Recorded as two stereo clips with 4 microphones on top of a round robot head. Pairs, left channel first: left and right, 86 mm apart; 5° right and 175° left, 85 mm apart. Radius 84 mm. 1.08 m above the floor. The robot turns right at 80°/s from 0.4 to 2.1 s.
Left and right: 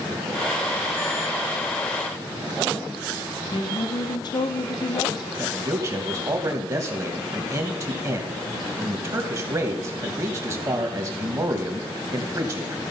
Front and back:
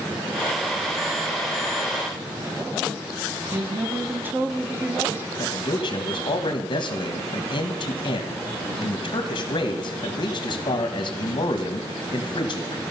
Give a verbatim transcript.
Cappadocia was already desolated from end to end, and the Turkish raids had reached as far as Moria in Phrygia.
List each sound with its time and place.
3.5 s a woman speaking: 110° left, 1.1 m
5.4 s a man speaking: 35° right, 1.3 m